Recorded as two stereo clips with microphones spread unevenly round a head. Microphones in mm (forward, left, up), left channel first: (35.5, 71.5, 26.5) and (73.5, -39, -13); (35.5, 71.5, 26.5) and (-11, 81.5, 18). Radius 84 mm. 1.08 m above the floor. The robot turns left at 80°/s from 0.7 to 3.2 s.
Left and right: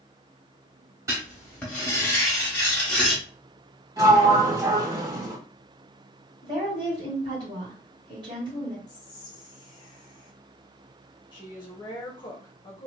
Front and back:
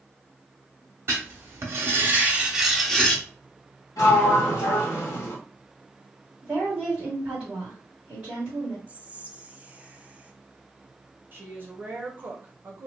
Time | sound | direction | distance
1.1 | writing | 155° right | 1.0 m
4.0 | a sliding door | 20° right | 1.6 m
6.4 | a woman speaking | 115° right | 1.6 m
8.9 | whispering | straight behind | 0.6 m
11.3 | a woman speaking | straight behind | 0.9 m